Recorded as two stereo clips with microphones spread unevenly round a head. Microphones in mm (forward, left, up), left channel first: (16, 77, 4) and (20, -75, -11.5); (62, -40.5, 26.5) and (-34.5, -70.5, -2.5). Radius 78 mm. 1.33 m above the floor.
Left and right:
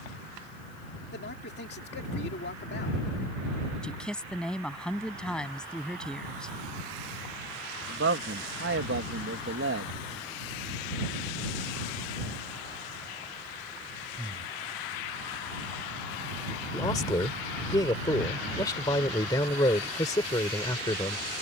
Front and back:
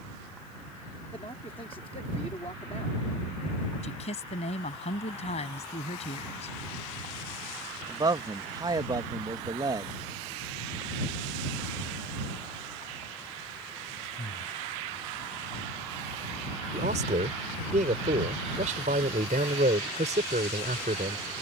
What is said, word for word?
The doctor thinks it's good for you to walk about. She kissed the name a hundred times through her tears. Above them, high above them, was the lead. The ostler, being a fool, rushed violently down the road, vociferating after them.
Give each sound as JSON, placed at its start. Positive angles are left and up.
{"t": 1.1, "sound": "a man speaking", "azimuth_deg": 75}
{"t": 3.8, "sound": "a man speaking", "azimuth_deg": 10}
{"t": 7.9, "sound": "a man speaking", "azimuth_deg": -110}
{"t": 14.2, "sound": "breathing", "azimuth_deg": -5}
{"t": 16.7, "sound": "a man speaking", "azimuth_deg": 160}